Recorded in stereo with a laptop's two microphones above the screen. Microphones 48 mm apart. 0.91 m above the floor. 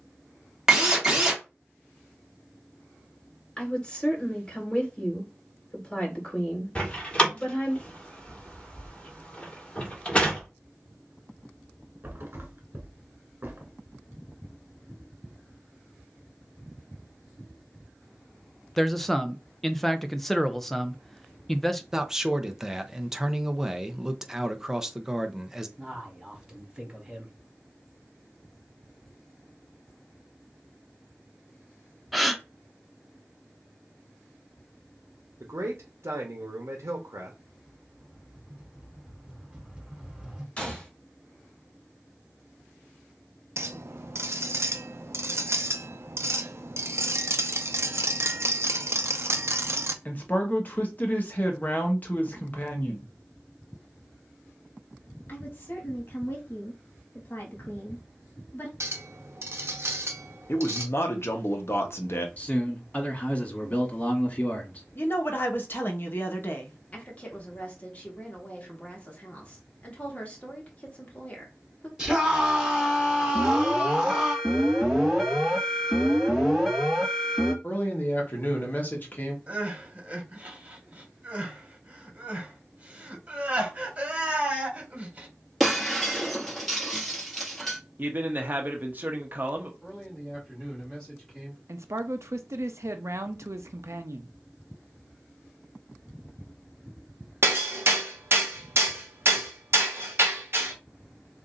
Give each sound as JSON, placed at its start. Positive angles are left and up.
{"t": 0.7, "sound": "a drill", "side_deg": -10, "distance_m": 1.8}
{"t": 3.6, "sound": "a woman speaking", "side_deg": 15, "distance_m": 3.5}
{"t": 6.8, "sound": "a door slam", "side_deg": 20, "distance_m": 1.9}
{"t": 12.0, "sound": "a thud", "side_deg": -45, "distance_m": 1.2}
{"t": 18.8, "sound": "a man speaking", "side_deg": 5, "distance_m": 0.7}
{"t": 21.9, "sound": "a man speaking", "side_deg": -10, "distance_m": 0.7}
{"t": 25.8, "sound": "a man speaking", "side_deg": -15, "distance_m": 3.0}
{"t": 32.1, "sound": "a gasp", "side_deg": 0, "distance_m": 0.9}
{"t": 35.4, "sound": "a man speaking", "side_deg": -70, "distance_m": 0.9}
{"t": 37.4, "sound": "a rattle", "side_deg": -10, "distance_m": 3.5}
{"t": 40.6, "sound": "a gunshot", "side_deg": 25, "distance_m": 1.8}
{"t": 43.6, "sound": "a clink", "side_deg": -60, "distance_m": 0.7}
{"t": 50.0, "sound": "a man speaking", "side_deg": 35, "distance_m": 1.0}
{"t": 55.3, "sound": "a woman speaking", "side_deg": 50, "distance_m": 1.6}
{"t": 58.8, "sound": "a clink", "side_deg": -60, "distance_m": 0.9}
{"t": 60.5, "sound": "a man speaking", "side_deg": 60, "distance_m": 1.0}
{"t": 62.4, "sound": "a man speaking", "side_deg": 30, "distance_m": 2.0}
{"t": 65.0, "sound": "a woman speaking", "side_deg": 45, "distance_m": 1.2}
{"t": 66.9, "sound": "a woman speaking", "side_deg": 30, "distance_m": 1.5}
{"t": 72.0, "sound": "a scream", "side_deg": -5, "distance_m": 2.5}
{"t": 73.3, "sound": "an alarm", "side_deg": 0, "distance_m": 2.0}
{"t": 77.6, "sound": "a man speaking", "side_deg": 40, "distance_m": 1.3}
{"t": 79.5, "sound": "crying", "side_deg": -25, "distance_m": 2.0}
{"t": 85.6, "sound": "breaking glass", "side_deg": 5, "distance_m": 2.0}
{"t": 88.0, "sound": "a man speaking", "side_deg": -35, "distance_m": 0.9}
{"t": 89.8, "sound": "a man speaking", "side_deg": 5, "distance_m": 2.0}
{"t": 91.7, "sound": "a man speaking", "side_deg": -70, "distance_m": 0.7}
{"t": 97.4, "sound": "hammering", "side_deg": -55, "distance_m": 1.0}